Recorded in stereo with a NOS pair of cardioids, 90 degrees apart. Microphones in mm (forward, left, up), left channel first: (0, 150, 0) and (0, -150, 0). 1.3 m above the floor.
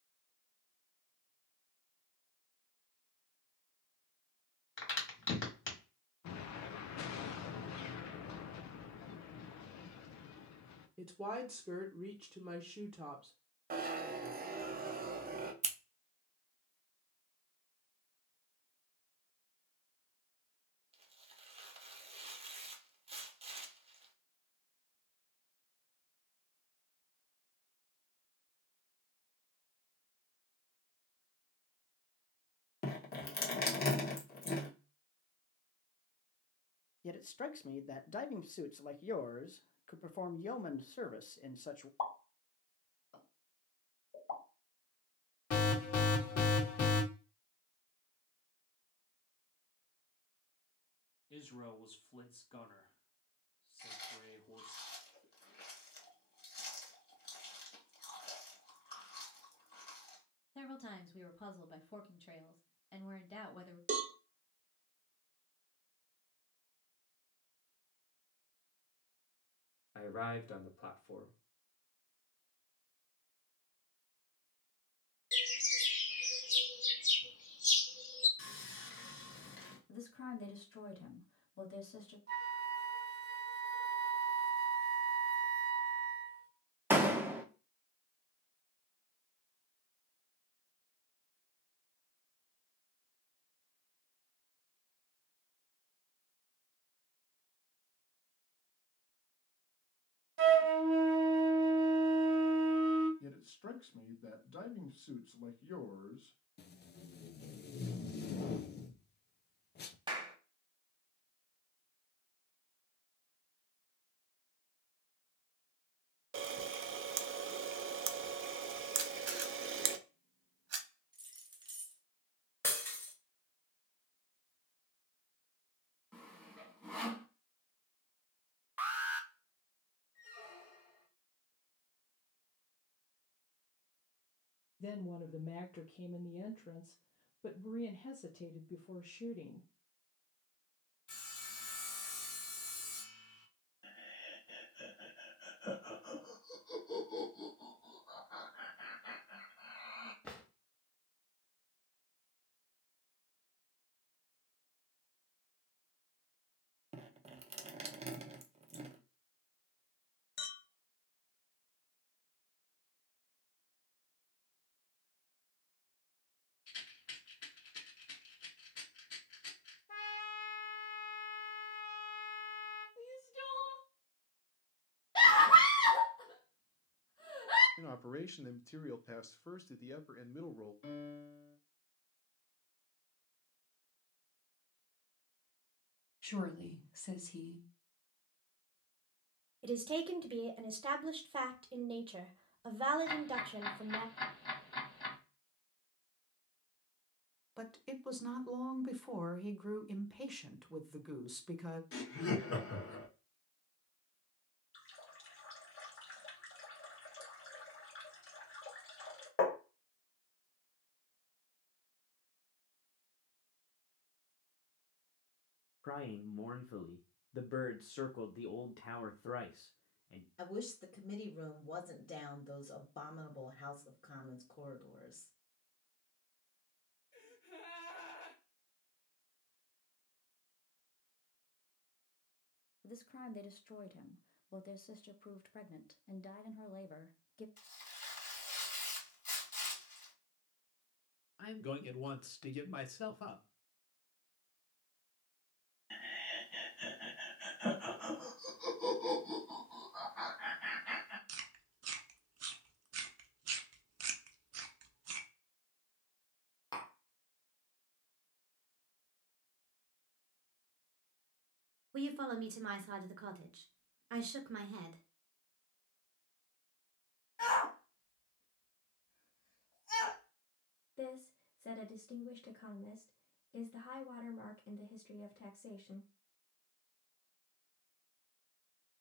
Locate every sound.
4.8 s a crack: 40° left, 2.0 m
6.2 s an explosion: 70° left, 0.6 m
11.0 s a woman speaking: 5° right, 0.9 m
13.7 s a zipper: 30° right, 0.7 m
15.6 s scissors: 25° right, 0.7 m
20.9 s tearing paper: 20° right, 0.9 m
32.8 s dripping: 30° left, 1.4 m
37.0 s a man speaking: 25° left, 0.7 m
42.0 s a pop: 70° left, 2.0 m
45.5 s an alarm: 55° left, 1.8 m
51.3 s a man speaking: 20° left, 1.7 m
53.8 s chewing: 30° left, 2 m
60.5 s a woman speaking: 20° left, 1.7 m
63.9 s a cowbell: 25° right, 0.8 m
70.0 s a man speaking: 60° left, 1.5 m
75.3 s a bird: 25° left, 1.1 m
78.4 s sawing: 40° left, 1.3 m
79.9 s a woman speaking: 45° left, 2.0 m
82.3 s a flute: 35° right, 0.8 m
86.9 s a door slam: 5° right, 0.8 m
100.4 s a flute: 45° right, 1.0 m
103.2 s a man speaking: 40° left, 1.4 m
106.6 s tape being pulled: 35° left, 0.6 m
110.1 s a clap: 15° right, 1.1 m
116.3 s a camera shutter: 45° right, 0.6 m
119.0 s a camera shutter: 55° right, 1.1 m
121.1 s keys jangling: 15° right, 0.9 m
122.6 s breaking glass: 10° left, 1.3 m
126.1 s sawing: 5° left, 1.4 m
128.8 s an alarm: 5° right, 0.9 m
130.2 s a squeak: 55° left, 1.7 m
134.8 s a woman speaking: 25° left, 0.7 m
141.1 s sawing: 50° left, 2.0 m
143.8 s laughter: 15° left, 1.3 m
150.2 s a drawer: 5° left, 1.3 m
156.9 s dripping: 20° right, 0.7 m
160.4 s a clink: 65° left, 0.8 m
166.7 s a rattle: 55° left, 1.7 m
169.9 s a trumpet: 25° left, 1.2 m
173.0 s crying: 25° left, 0.7 m
175.2 s a scream: 15° left, 1.4 m
177.8 s a man speaking: 10° left, 0.7 m
180.8 s a piano: 40° left, 1.5 m
186.2 s a woman speaking: 30° left, 2 m
189.6 s a woman speaking: 20° right, 1.0 m
193.1 s ticking: 15° left, 1.6 m
197.6 s a woman speaking: straight ahead, 1.1 m
201.9 s laughter: 50° left, 1.7 m
204.7 s a running tap: 45° left, 1.8 m
209.4 s tapping: 45° left, 1.1 m
215.8 s a man speaking: 45° left, 0.6 m
220.4 s a woman speaking: 30° left, 1.5 m
227.1 s a gasp: 35° left, 1.8 m
232.8 s a woman speaking: 30° left, 0.8 m
237.6 s tearing paper: 25° left, 2.0 m
241.4 s a man speaking: 55° left, 0.8 m
245.9 s laughter: 5° left, 1.4 m
251.3 s chewing: 55° right, 0.7 m
256.7 s tapping: 15° left, 1.2 m
261.9 s a woman speaking: 50° right, 0.9 m
267.4 s a shout: 30° left, 2 m
271.0 s a woman speaking: 35° left, 1.2 m